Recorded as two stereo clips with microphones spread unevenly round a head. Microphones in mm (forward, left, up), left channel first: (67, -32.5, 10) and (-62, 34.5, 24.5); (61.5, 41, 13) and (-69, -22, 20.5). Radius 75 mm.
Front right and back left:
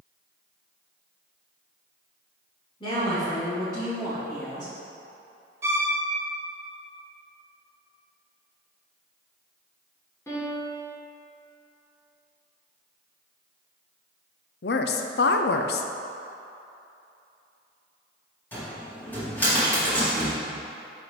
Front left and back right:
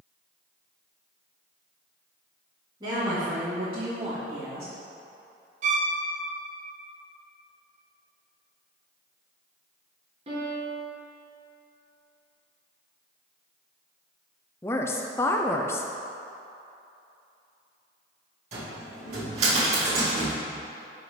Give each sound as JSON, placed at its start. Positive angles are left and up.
{"t": 2.8, "sound": "a woman speaking", "azimuth_deg": -90, "distance_m": 1.7}
{"t": 5.6, "sound": "a violin", "azimuth_deg": -140, "distance_m": 0.7}
{"t": 10.3, "sound": "a piano", "azimuth_deg": -100, "distance_m": 1.7}
{"t": 14.6, "sound": "a woman speaking", "azimuth_deg": -50, "distance_m": 0.5}
{"t": 18.5, "sound": "a cupboard door", "azimuth_deg": -110, "distance_m": 2.0}